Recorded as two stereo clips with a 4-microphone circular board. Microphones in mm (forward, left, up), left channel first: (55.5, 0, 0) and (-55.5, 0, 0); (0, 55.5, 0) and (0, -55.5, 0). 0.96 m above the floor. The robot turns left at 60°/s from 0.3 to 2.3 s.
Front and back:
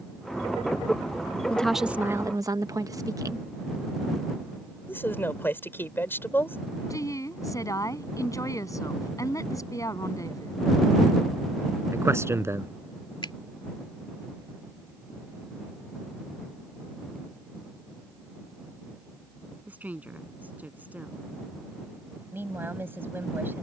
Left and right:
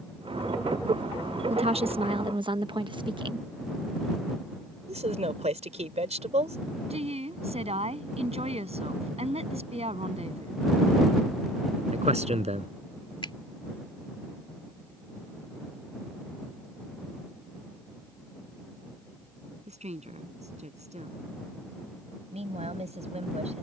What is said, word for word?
Natasha smiled and was on the point of speaking. This is no place to keep vegetables. Do you, said I, enjoy yourself, and let this be our rendezvous. A question, then. The stranger stood still. Meanwhile, Missus Wimbush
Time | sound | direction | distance
1.5 | a woman speaking | 80° right | ?
4.9 | a woman speaking | 70° right | ?
6.9 | a woman speaking | 65° right | ?
11.9 | a man speaking | 115° right | ?
13.2 | a finger snap | 45° left | ?
19.7 | a woman speaking | 105° right | ?
22.3 | a woman speaking | 110° right | ?